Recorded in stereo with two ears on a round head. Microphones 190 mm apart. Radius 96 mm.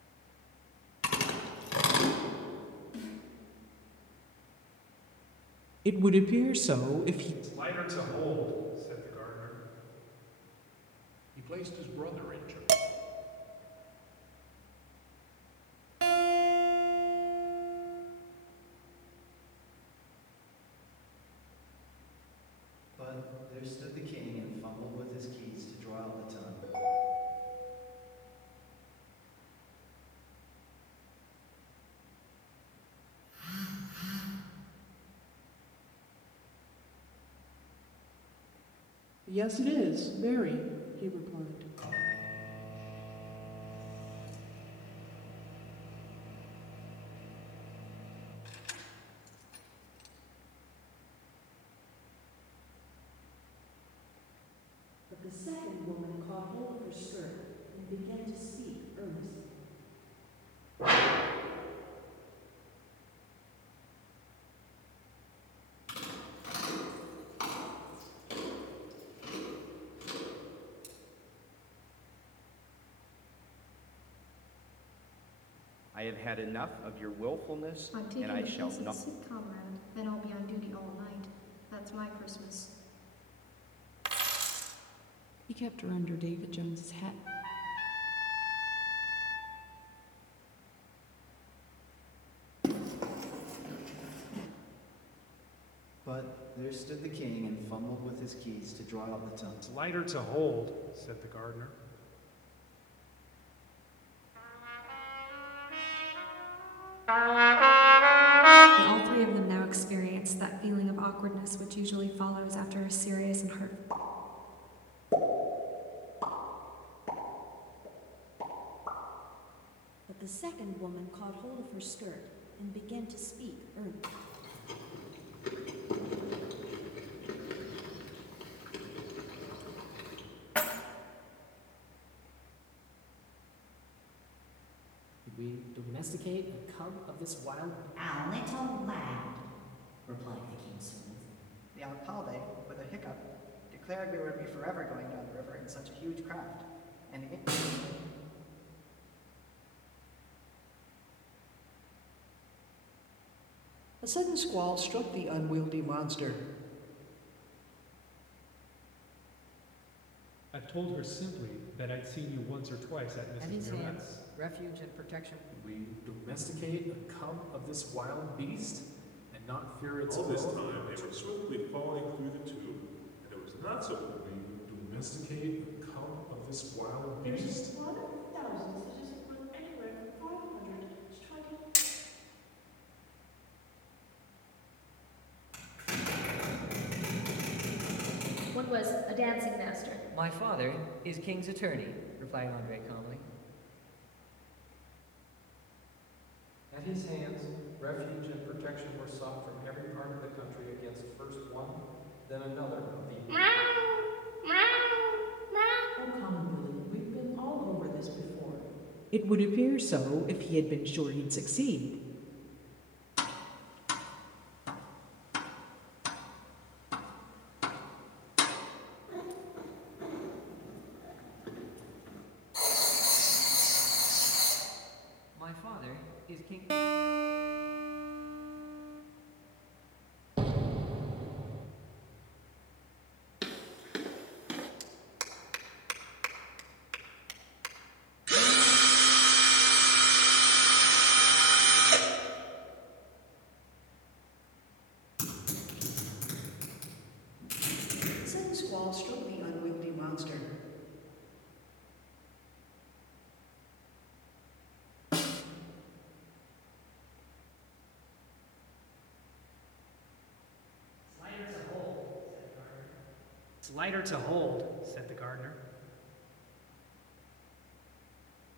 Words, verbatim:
It would appear so if he... It's lighter to hold, said the gardener. He placed his brother in charge. But there stood the king and fumbled with his keys to draw out the tongue. Yes, it is, very, he replied. But the second woman caught hold of her skirt and began to speak earnestly. I have had enough of your willfulness, and I shall not. Sick, comrade. Then I'll be on duty all night. That's my Christmas. He kept her under David Jones's hat. But there stood the king and fumbled with his keys to draw out the tongue. It's lighter to hold, said the gardener. All three of them now experienced that feeling of awkwardness which usually follows after a serious and hurt. But the second woman caught hold of her skirt and began to speak earnestly. We domesticate a cub of this wild... A little lad, replied the king smooth. The alcalde, with a hiccup, declared we would be forever going down the river in such a huge craft, and the... A sudden squall struck the unwieldy monster. I've told her simply that I'd seen you once or twice at Missus Millet's. Refuge and protection. We domesticate a cub of this wild beast and not fear its... All this time they were swiftly falling through the tube, and it was not so that we domesticate a cub of this wild beast. There's one of thousands that has run anywhere from five hundred to twenty... One was a dancing master. My father is king's attorney, replied Andre calmly. At his hands, refuge and protection were sought from every part of the country against first one, then another of the... Oh, come on, Willie, we've been all over this before. It would appear so if he had been sure he'd succeed. Struck the unwieldy monster. It's lighter to hold, said the gardener.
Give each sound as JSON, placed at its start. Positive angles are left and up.
{"t": 1.0, "sound": "chewing", "side_deg": 65, "distance_m": 1.6}
{"t": 2.9, "sound": "a snare drum", "side_deg": 65, "distance_m": 3.0}
{"t": 5.8, "sound": "a woman speaking", "side_deg": -25, "distance_m": 0.6}
{"t": 7.4, "sound": "a man speaking", "side_deg": 20, "distance_m": 4.5}
{"t": 11.3, "sound": "a man speaking", "side_deg": -50, "distance_m": 1.8}
{"t": 12.7, "sound": "dishes clattering", "side_deg": -55, "distance_m": 0.5}
{"t": 16.0, "sound": "a guitar", "side_deg": -70, "distance_m": 1.5}
{"t": 23.0, "sound": "a man speaking", "side_deg": 5, "distance_m": 5.5}
{"t": 26.6, "sound": "a ringtone", "side_deg": 25, "distance_m": 4.5}
{"t": 33.2, "sound": "a phone buzzing", "side_deg": -5, "distance_m": 5.0}
{"t": 39.3, "sound": "a woman speaking", "side_deg": -20, "distance_m": 1.0}
{"t": 41.8, "sound": "a microwave", "side_deg": 60, "distance_m": 2.0}
{"t": 48.5, "sound": "keys jangling", "side_deg": 75, "distance_m": 1.7}
{"t": 55.1, "sound": "a woman speaking", "side_deg": -60, "distance_m": 3.0}
{"t": 60.8, "sound": "a whoosh", "side_deg": -25, "distance_m": 5.0}
{"t": 65.9, "sound": "chewing", "side_deg": 40, "distance_m": 3.5}
{"t": 70.8, "sound": "scissors", "side_deg": -30, "distance_m": 3.5}
{"t": 75.9, "sound": "a man speaking", "side_deg": -10, "distance_m": 0.6}
{"t": 77.9, "sound": "a woman speaking", "side_deg": 75, "distance_m": 2.0}
{"t": 84.0, "sound": "a dropped coin", "side_deg": -25, "distance_m": 1.1}
{"t": 85.5, "sound": "a woman speaking", "side_deg": 30, "distance_m": 0.7}
{"t": 87.2, "sound": "a trumpet", "side_deg": 15, "distance_m": 0.9}
{"t": 92.6, "sound": "running footsteps", "side_deg": -20, "distance_m": 1.2}
{"t": 96.0, "sound": "a man speaking", "side_deg": 15, "distance_m": 1.6}
{"t": 99.6, "sound": "a man speaking", "side_deg": 20, "distance_m": 0.7}
{"t": 104.3, "sound": "a trumpet", "side_deg": -45, "distance_m": 1.8}
{"t": 107.1, "sound": "a trumpet", "side_deg": -5, "distance_m": 1.1}
{"t": 108.8, "sound": "a woman speaking", "side_deg": -70, "distance_m": 1.1}
{"t": 113.9, "sound": "a pop", "side_deg": 10, "distance_m": 2.5}
{"t": 120.1, "sound": "a woman speaking", "side_deg": -30, "distance_m": 1.1}
{"t": 124.0, "sound": "chewing", "side_deg": 45, "distance_m": 1.9}
{"t": 130.6, "sound": "keys jangling", "side_deg": 5, "distance_m": 0.8}
{"t": 135.3, "sound": "a man speaking", "side_deg": -25, "distance_m": 1.2}
{"t": 138.0, "sound": "a man speaking", "side_deg": 0, "distance_m": 4.5}
{"t": 141.8, "sound": "a man speaking", "side_deg": -5, "distance_m": 2.0}
{"t": 147.5, "sound": "a snare drum", "side_deg": -50, "distance_m": 2.0}
{"t": 154.0, "sound": "a man speaking", "side_deg": -25, "distance_m": 1.0}
{"t": 160.5, "sound": "a man speaking", "side_deg": 25, "distance_m": 0.8}
{"t": 163.4, "sound": "a man speaking", "side_deg": -45, "distance_m": 0.9}
{"t": 165.5, "sound": "a man speaking", "side_deg": -15, "distance_m": 1.8}
{"t": 170.1, "sound": "a man speaking", "side_deg": -55, "distance_m": 3.0}
{"t": 174.1, "sound": "a man speaking", "side_deg": 50, "distance_m": 4.0}
{"t": 177.2, "sound": "a woman speaking", "side_deg": 45, "distance_m": 3.5}
{"t": 181.8, "sound": "hammering", "side_deg": 55, "distance_m": 1.8}
{"t": 185.5, "sound": "a zipper", "side_deg": -10, "distance_m": 4.5}
{"t": 188.5, "sound": "a woman speaking", "side_deg": -40, "distance_m": 1.5}
{"t": 190.1, "sound": "a man speaking", "side_deg": -40, "distance_m": 1.0}
{"t": 196.7, "sound": "a man speaking", "side_deg": 20, "distance_m": 5.5}
{"t": 203.3, "sound": "a cat meowing", "side_deg": -45, "distance_m": 1.0}
{"t": 206.0, "sound": "a woman speaking", "side_deg": 15, "distance_m": 5.5}
{"t": 209.1, "sound": "a woman speaking", "side_deg": -10, "distance_m": 0.6}
{"t": 213.2, "sound": "tapping", "side_deg": 65, "distance_m": 0.8}
{"t": 219.1, "sound": "a cat meowing", "side_deg": 10, "distance_m": 1.9}
{"t": 222.5, "sound": "writing", "side_deg": 20, "distance_m": 2.5}
{"t": 225.3, "sound": "a man speaking", "side_deg": -75, "distance_m": 1.4}
{"t": 226.7, "sound": "a guitar", "side_deg": -30, "distance_m": 0.6}
{"t": 230.4, "sound": "an explosion", "side_deg": -25, "distance_m": 0.5}
{"t": 233.4, "sound": "footsteps", "side_deg": 0, "distance_m": 1.1}
{"t": 234.8, "sound": "a clap", "side_deg": -60, "distance_m": 1.1}
{"t": 238.3, "sound": "a drill", "side_deg": -50, "distance_m": 1.4}
{"t": 245.2, "sound": "tearing paper", "side_deg": 40, "distance_m": 4.5}
{"t": 248.2, "sound": "a man speaking", "side_deg": 50, "distance_m": 2.5}
{"t": 255.1, "sound": "a snare drum", "side_deg": 20, "distance_m": 0.7}
{"t": 261.1, "sound": "a man speaking", "side_deg": -15, "distance_m": 5.5}
{"t": 263.6, "sound": "a man speaking", "side_deg": -60, "distance_m": 1.1}